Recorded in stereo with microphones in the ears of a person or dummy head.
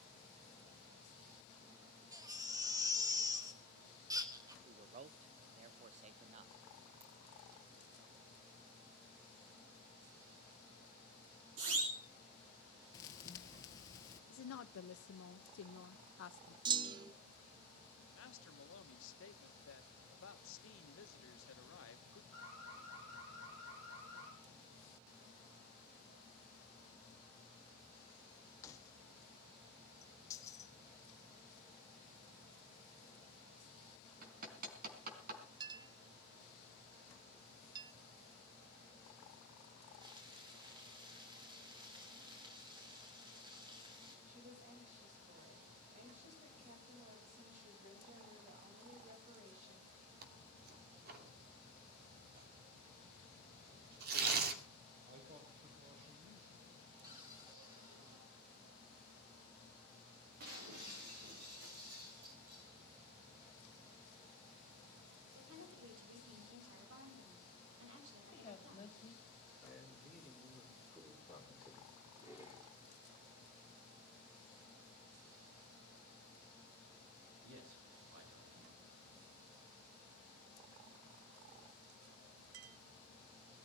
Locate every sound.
2.1 s a baby crying: 25° right (ahead or behind), 1.5 m
4.7 s a man speaking: 40° right (ahead or behind), 0.5 m
7.0 s a ringtone: 35° right (ahead or behind), 4 m
11.6 s a siren: 80° right, 4.5 m
12.9 s a thud: 20° left (ahead or behind), 1.4 m
14.3 s a woman speaking: 85° left, 0.6 m
16.6 s a clunk: 25° right (ahead or behind), 0.8 m
18.1 s a man speaking: 70° left (ahead or behind), 1.3 m
22.3 s an alarm: 70° right (ahead or behind), 8.5 m
28.6 s keys jangling: 20° left (ahead or behind), 1.5 m
34.2 s hammering: 55° right (ahead or behind), 4 m
35.6 s a clink: 25° right (ahead or behind), 0.5 m
40.0 s frying: 30° right (ahead or behind), 3.5 m
44.2 s a woman speaking: 45° right (ahead or behind), 8 m
50.2 s tearing paper: 60° right (ahead or behind), 2.5 m
55.0 s a man speaking: 45° right (ahead or behind), 4.5 m
57.0 s a cupboard door: 30° right (ahead or behind), 8.5 m
60.4 s breaking glass: 60° right (ahead or behind), 8.5 m
65.3 s a woman speaking: 85° right, 8 m
68.2 s a woman speaking: 30° left (ahead or behind), 2.5 m
69.6 s a man speaking: 5° right (ahead or behind), 4.5 m
72.2 s a drawer: 20° right (ahead or behind), 9 m
77.4 s a man speaking: 75° right (ahead or behind), 10 m
82.5 s a clink: 55° right (ahead or behind), 0.6 m